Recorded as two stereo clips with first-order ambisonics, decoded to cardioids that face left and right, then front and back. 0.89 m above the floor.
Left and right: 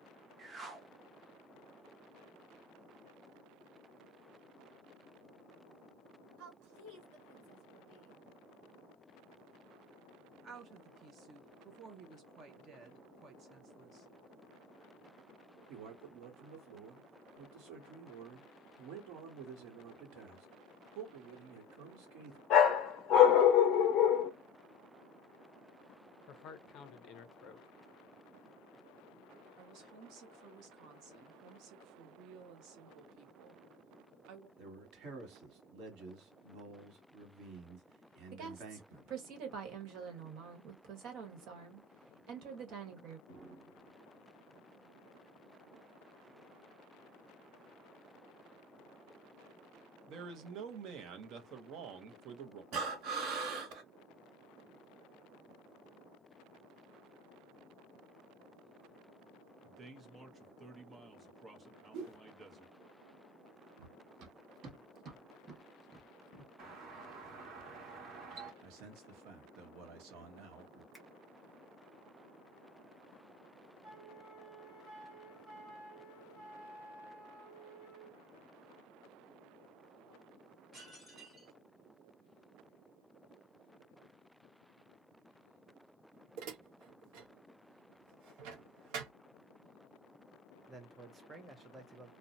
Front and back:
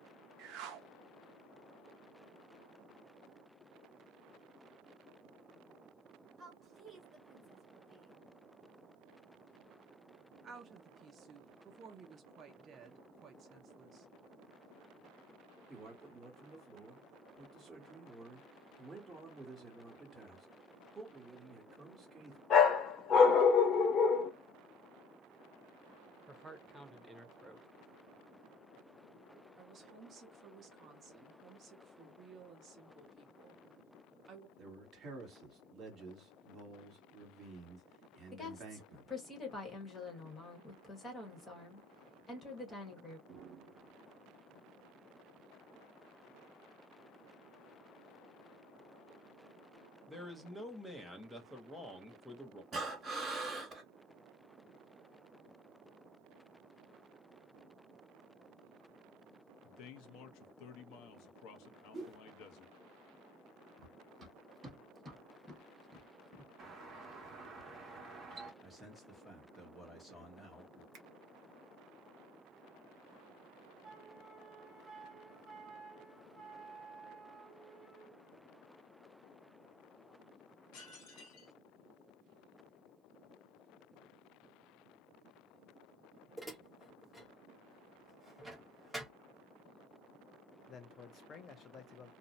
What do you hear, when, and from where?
0.4 s a whoosh: 160° right, 0.5 m
6.4 s a woman speaking: 110° right, 1.4 m
10.4 s a woman speaking: 130° right, 0.5 m
15.7 s a man speaking: 105° right, 1.1 m
22.5 s a dog barking: 50° left, 0.7 m
26.3 s a man speaking: 95° left, 0.5 m
29.6 s a woman speaking: 120° right, 1.0 m
34.6 s a man speaking: 120° right, 1.4 m
38.3 s a woman speaking: 70° right, 1.2 m
43.3 s an explosion: 145° right, 0.7 m
50.1 s a man speaking: 85° right, 0.7 m
52.7 s breathing: 110° right, 1.1 m
59.6 s a man speaking: 15° right, 0.6 m
61.9 s a whoosh: 105° right, 1.0 m
63.8 s running footsteps: 105° right, 1.5 m; by 66.5 s 75° left, 1.0 m
66.6 s a doorbell: 120° right, 1.2 m
68.6 s a man speaking: 80° right, 0.8 m
70.9 s a finger snap: 170° right, 1.3 m
73.8 s a flute: 105° right, 1.1 m
80.7 s dishes clattering: 15° right, 1.3 m
86.4 s dishes clattering: 90° right, 0.6 m
90.7 s a man speaking: 25° right, 0.6 m